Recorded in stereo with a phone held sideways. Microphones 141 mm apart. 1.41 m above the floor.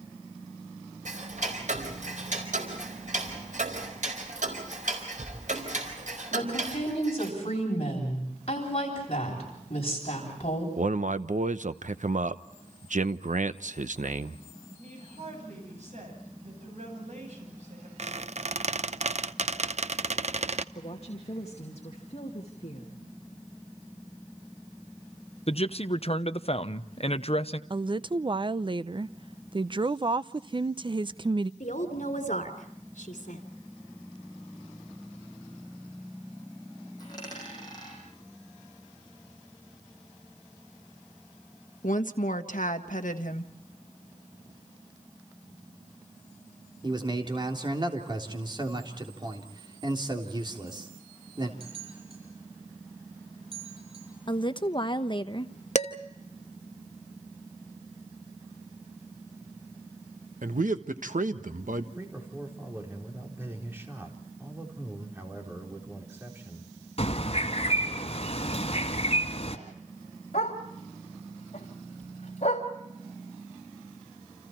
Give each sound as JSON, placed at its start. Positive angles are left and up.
{"t": 1.1, "sound": "ticking", "side_deg": -70, "distance_m": 4.5}
{"t": 6.3, "sound": "a woman speaking", "side_deg": 50, "distance_m": 9.5}
{"t": 10.8, "sound": "a man speaking", "side_deg": -70, "distance_m": 0.9}
{"t": 14.7, "sound": "a woman speaking", "side_deg": -60, "distance_m": 9.5}
{"t": 18.0, "sound": "a squeak", "side_deg": -55, "distance_m": 0.6}
{"t": 20.8, "sound": "a woman speaking", "side_deg": 50, "distance_m": 2.5}
{"t": 25.5, "sound": "a man speaking", "side_deg": 50, "distance_m": 0.8}
{"t": 27.7, "sound": "a woman speaking", "side_deg": -40, "distance_m": 0.5}
{"t": 31.6, "sound": "a woman speaking", "side_deg": 75, "distance_m": 3.5}
{"t": 37.0, "sound": "a dropped coin", "side_deg": 30, "distance_m": 8.0}
{"t": 41.8, "sound": "a woman speaking", "side_deg": 80, "distance_m": 1.6}
{"t": 46.8, "sound": "a man speaking", "side_deg": -35, "distance_m": 3.5}
{"t": 51.6, "sound": "a bell", "side_deg": -50, "distance_m": 9.5}
{"t": 54.3, "sound": "a woman speaking", "side_deg": 35, "distance_m": 1.0}
{"t": 55.8, "sound": "dishes clattering", "side_deg": 60, "distance_m": 1.0}
{"t": 60.4, "sound": "a man speaking", "side_deg": -80, "distance_m": 1.4}
{"t": 62.0, "sound": "a man speaking", "side_deg": -15, "distance_m": 4.0}
{"t": 67.0, "sound": "a bird", "side_deg": 50, "distance_m": 1.9}
{"t": 70.3, "sound": "a dog barking", "side_deg": 55, "distance_m": 4.0}